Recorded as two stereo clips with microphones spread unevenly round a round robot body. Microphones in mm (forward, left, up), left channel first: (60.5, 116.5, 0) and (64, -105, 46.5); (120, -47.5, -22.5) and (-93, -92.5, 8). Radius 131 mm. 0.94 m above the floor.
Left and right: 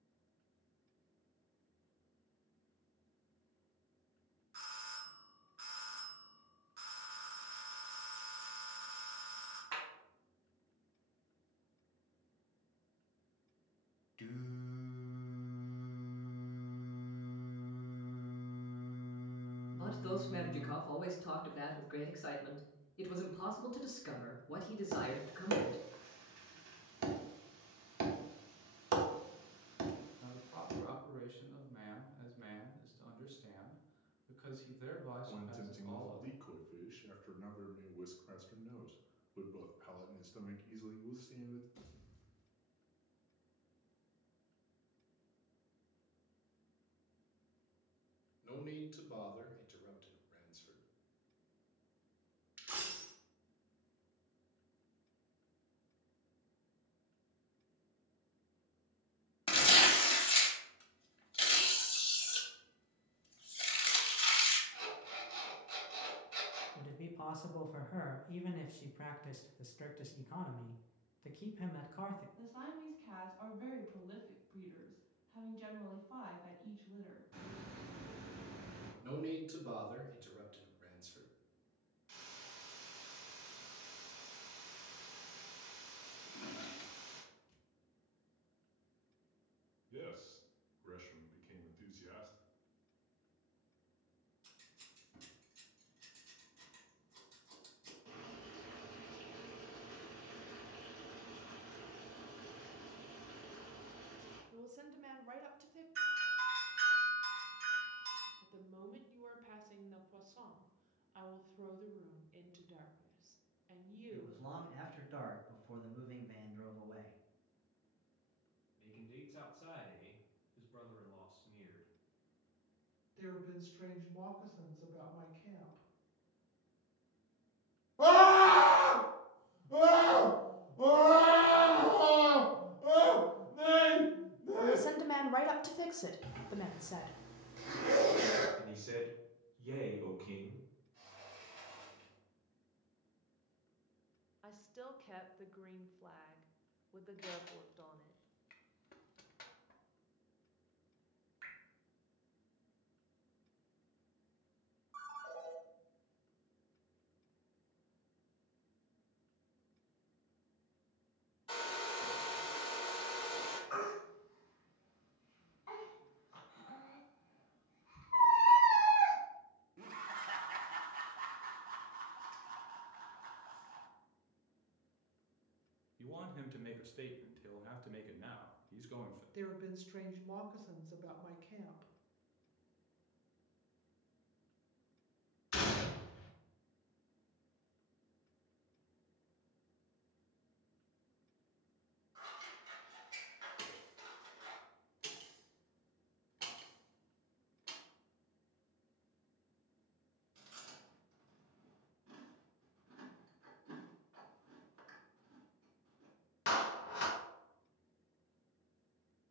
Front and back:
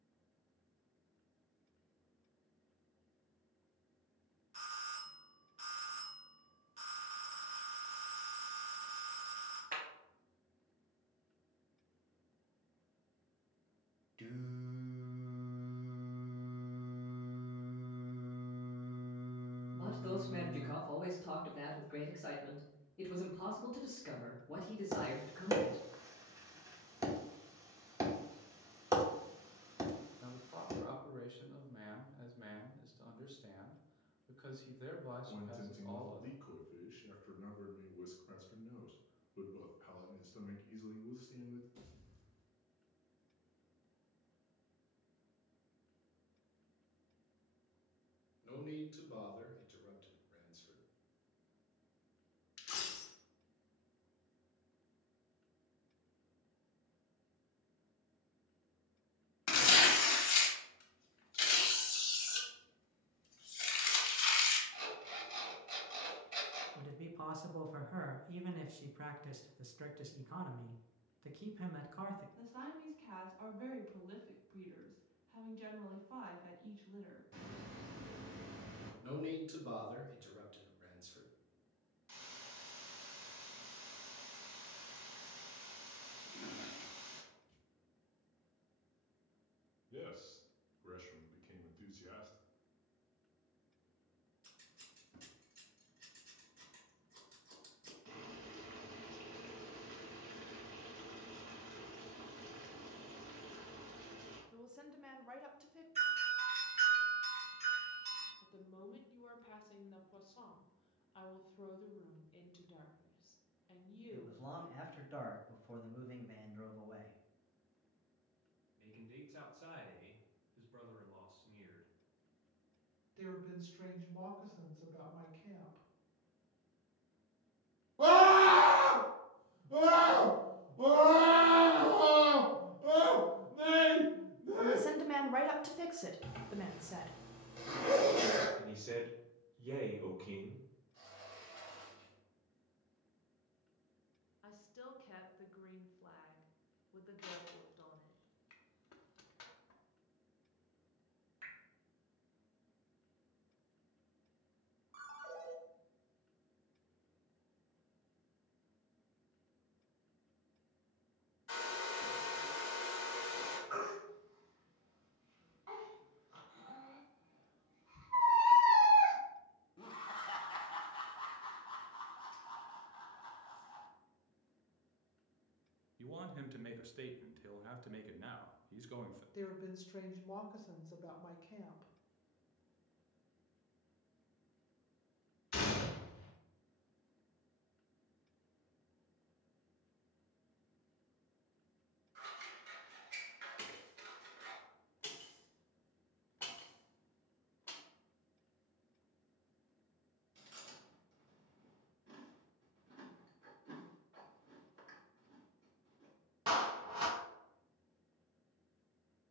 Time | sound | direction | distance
4.5 | a doorbell | 120° right | 1.4 m
9.7 | a clap | 115° right | 1.4 m
14.2 | singing | 130° left | 0.5 m
19.7 | a man speaking | 105° left | 1.4 m
24.9 | tapping | 90° right | 0.9 m
30.2 | a man speaking | 95° right | 1.3 m
35.3 | a man speaking | 20° left | 0.8 m
41.8 | a pop | 135° left | 1.2 m
48.4 | a man speaking | 55° left | 1.1 m
52.6 | a dropped coin | 10° right | 0.6 m
59.5 | tearing paper | 20° left | 1.0 m
64.7 | an alarm clock | 120° right | 1.9 m
66.8 | a man speaking | 145° left | 0.6 m
72.3 | a woman speaking | 165° right | 1.8 m
77.3 | a hiss | 135° right | 2.5 m
79.0 | a man speaking | 150° right | 1.8 m
82.1 | a hiss | 90° right | 2.0 m
86.2 | a drawer | 80° left | 0.9 m
89.9 | a man speaking | 100° right | 1.4 m
94.4 | scissors | 120° right | 2.5 m
98.0 | boiling | 150° right | 1.5 m
104.5 | a woman speaking | 70° right | 0.6 m
106.0 | a doorbell | 110° right | 2 m
108.4 | a woman speaking | 30° right | 0.8 m
114.1 | a man speaking | 85° right | 1.4 m
118.8 | a man speaking | 160° left | 1.1 m
123.2 | a woman speaking | 145° right | 2.0 m
128.0 | a scream | 130° left | 0.9 m
134.6 | a woman speaking | 95° left | 0.5 m
136.2 | a zipper | 115° right | 2.5 m
138.6 | a man speaking | 125° right | 2 m
140.9 | a sliding door | 140° right | 2 m
144.4 | a woman speaking | 5° left | 0.7 m
147.2 | crushing | 35° left | 0.6 m
151.4 | dripping | 110° right | 1.5 m
154.9 | a ringtone | 115° right | 1.2 m
161.5 | a hair dryer | 35° left | 1.0 m
163.7 | a baby crying | 145° left | 1.4 m
169.8 | laughter | 40° right | 0.7 m
176.0 | a man speaking | 140° right | 0.6 m
179.3 | a woman speaking | 55° right | 0.8 m
185.5 | a gunshot | 65° left | 0.9 m
192.2 | scissors | 170° right | 0.7 m
193.6 | a pop | 55° right | 0.9 m
200.3 | chewing | 130° right | 2 m
206.5 | a clap | 115° left | 0.8 m